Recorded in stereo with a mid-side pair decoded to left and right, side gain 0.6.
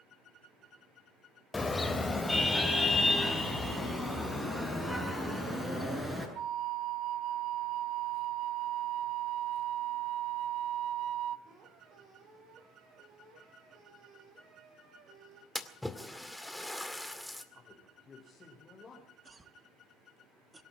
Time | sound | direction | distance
1.5 | a car horn | 25° left | 2.5 m
6.3 | a flute | 55° right | 0.9 m
11.5 | a squeak | 45° right | 10 m
15.6 | a splash | 10° left | 2 m
17.5 | a man speaking | 35° left | 4.5 m
19.2 | a cough | 20° right | 1.8 m